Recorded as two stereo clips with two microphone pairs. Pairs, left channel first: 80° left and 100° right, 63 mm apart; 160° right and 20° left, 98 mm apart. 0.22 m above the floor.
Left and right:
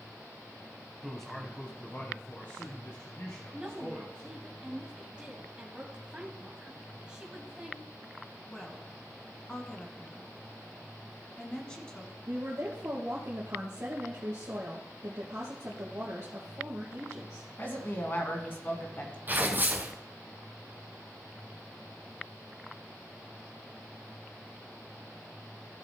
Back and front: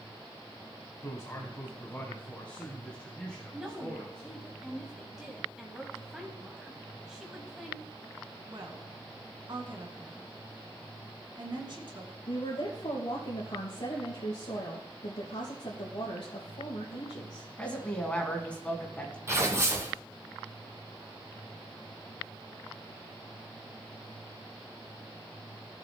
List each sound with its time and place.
1.0 s a man speaking: 175° left, 1.1 m; by 4.3 s 115° left, 3 m
3.5 s a woman speaking: 55° right, 1.2 m
8.5 s a woman speaking: 5° left, 2 m
12.3 s a woman speaking: 145° right, 3 m
17.6 s a woman speaking: 125° left, 2 m
19.3 s tearing paper: 40° right, 1.8 m